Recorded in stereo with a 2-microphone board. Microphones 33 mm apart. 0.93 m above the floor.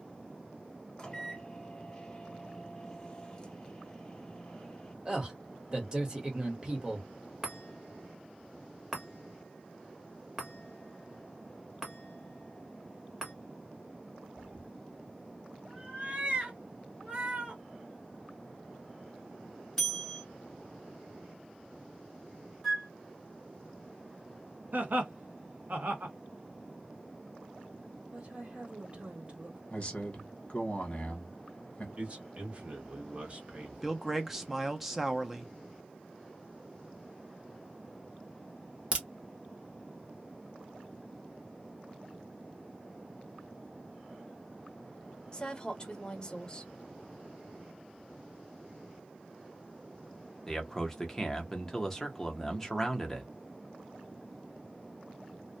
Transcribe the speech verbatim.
Ugh, the dirty, ignorant people. But I have no time to look. I said, go on, Anne. It's infinitely less painful. Bill Gregg smiled sourly. Serve hot with wine sauce. They approached the camp until a circle of them surrounded it.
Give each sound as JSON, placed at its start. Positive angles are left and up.
{"t": 1.0, "sound": "a microwave", "side_deg": 20, "distance_m": 0.7}
{"t": 5.0, "sound": "a man speaking", "side_deg": -25, "distance_m": 1.1}
{"t": 7.4, "sound": "a chime", "side_deg": -20, "distance_m": 1.3}
{"t": 14.4, "sound": "a cat meowing", "side_deg": -30, "distance_m": 1.5}
{"t": 19.8, "sound": "a bell", "side_deg": 10, "distance_m": 0.9}
{"t": 22.6, "sound": "a flute", "side_deg": 5, "distance_m": 0.8}
{"t": 24.7, "sound": "laughter", "side_deg": -55, "distance_m": 1.4}
{"t": 28.1, "sound": "a woman speaking", "side_deg": -35, "distance_m": 1.4}
{"t": 29.7, "sound": "a man speaking", "side_deg": 35, "distance_m": 1.1}
{"t": 32.0, "sound": "a man speaking", "side_deg": -35, "distance_m": 1.1}
{"t": 33.8, "sound": "a man speaking", "side_deg": -10, "distance_m": 0.6}
{"t": 38.9, "sound": "a crack", "side_deg": -30, "distance_m": 0.9}
{"t": 45.3, "sound": "a woman speaking", "side_deg": 30, "distance_m": 0.8}
{"t": 50.5, "sound": "a man speaking", "side_deg": 10, "distance_m": 0.8}